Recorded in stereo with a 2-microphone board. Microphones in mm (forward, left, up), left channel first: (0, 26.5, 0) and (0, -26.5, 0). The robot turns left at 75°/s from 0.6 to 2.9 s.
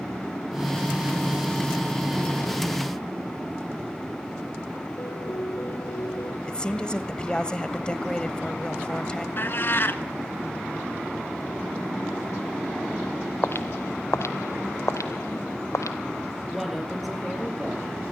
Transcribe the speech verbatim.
It seemed as if the piazza had been decorated for a real Florentine. One opens a favorite book.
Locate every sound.
5.0 s a piano: 65° left (ahead or behind), 4 m
6.5 s a woman speaking: 20° left (ahead or behind), 1.1 m
9.4 s a cat meowing: 45° left (ahead or behind), 1.1 m
13.4 s footsteps: 50° left (ahead or behind), 1.7 m; by 16.0 s 85° left, 2.5 m
16.5 s a woman speaking: centre (ahead or behind), 6.5 m